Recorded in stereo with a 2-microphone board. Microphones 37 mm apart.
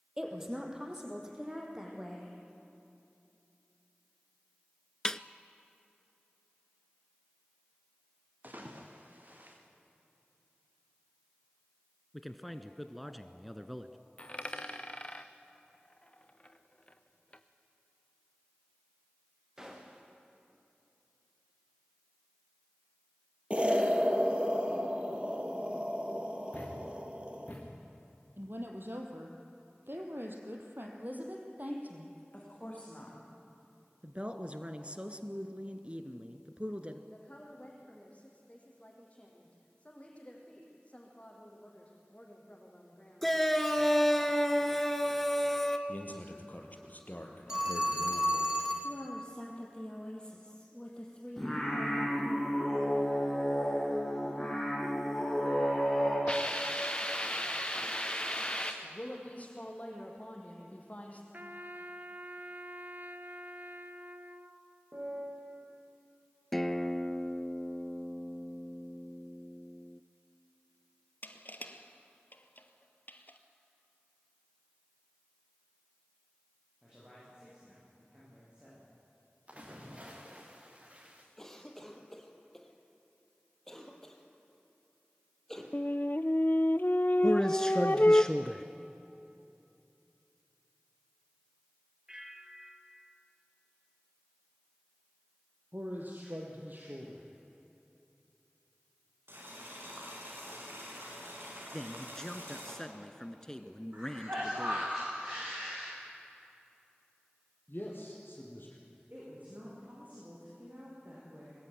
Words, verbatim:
It was not possible to get out that way. We can find you good lodging in the other village. And when it was over, they were as good friends. Elizabeth thanked him. Of course not. The belt was running so smoothly and evenly, the poodle didn't. The color went from their six faces like enchantment. Some leaped to their feet, some clawed with orders. Morgan crumbled on the ground. The inside of the cottage was dark, and I heard no word. Two hours south of the oasis, with the three... Will at least fall later upon him if he finds... Horace shrugged his shoulder. Horace shrugged his shoulder. Then he jumped up suddenly from the table and ran to the door. Yes, said Mister It was not possible to get out that way.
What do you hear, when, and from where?
0.2 s a woman speaking: 15° right (ahead or behind), 3.5 m
5.0 s a snare drum: 20° left (ahead or behind), 0.5 m
8.4 s a splash: 50° right (ahead or behind), 4.5 m
12.1 s a man speaking: centre (ahead or behind), 1.1 m
14.2 s a dropped coin: 30° left (ahead or behind), 1.5 m
19.6 s a gunshot: 15° right (ahead or behind), 4.5 m
23.5 s an explosion: 30° right (ahead or behind), 2.0 m
26.5 s a thud: 45° left (ahead or behind), 5 m
28.4 s a woman speaking: 65° right (ahead or behind), 3 m
31.0 s a woman speaking: 45° right (ahead or behind), 4 m
32.3 s a woman speaking: 40° left (ahead or behind), 8.5 m
34.0 s a woman speaking: 30° right (ahead or behind), 1.4 m
37.1 s a woman speaking: 35° left (ahead or behind), 6 m
43.2 s a shout: 5° left (ahead or behind), 1.3 m
45.9 s a man speaking: 45° left (ahead or behind), 3.5 m
47.5 s a phone ringing: 20° right (ahead or behind), 4 m
48.8 s a woman speaking: 25° left (ahead or behind), 3 m
51.4 s singing: 10° left (ahead or behind), 5.5 m
56.3 s a hiss: 25° left (ahead or behind), 2.5 m
58.8 s a woman speaking: 40° left (ahead or behind), 5 m
61.3 s a trumpet: 50° right (ahead or behind), 0.9 m
64.9 s a piano: 40° right (ahead or behind), 7 m
66.5 s a guitar: 5° left (ahead or behind), 0.9 m
71.2 s crushing: 55° left (ahead or behind), 1.5 m
76.8 s a man speaking: 25° right (ahead or behind), 9.5 m
79.5 s a splash: 35° right (ahead or behind), 4.5 m
81.4 s a cough: 10° left (ahead or behind), 4 m
85.7 s a flute: 60° left (ahead or behind), 0.5 m
87.2 s a man speaking: 15° left (ahead or behind), 1.2 m
92.1 s a bell: 15° right (ahead or behind), 2.0 m
95.7 s a man speaking: 55° right (ahead or behind), 3 m
99.3 s boiling: 80° right, 9.5 m
101.7 s a man speaking: 15° left (ahead or behind), 1.3 m
103.9 s a cough: 55° right (ahead or behind), 7 m
107.7 s a man speaking: 65° left (ahead or behind), 4.5 m
109.1 s a woman speaking: 50° right (ahead or behind), 7 m